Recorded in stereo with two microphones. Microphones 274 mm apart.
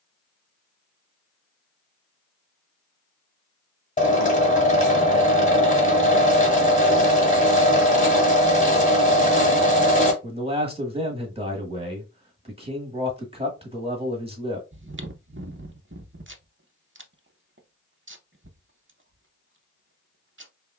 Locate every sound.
4.0 s a drill: 30° left (ahead or behind), 1.1 m
10.2 s a man speaking: 20° right (ahead or behind), 1.3 m
14.7 s chewing: 50° right (ahead or behind), 0.5 m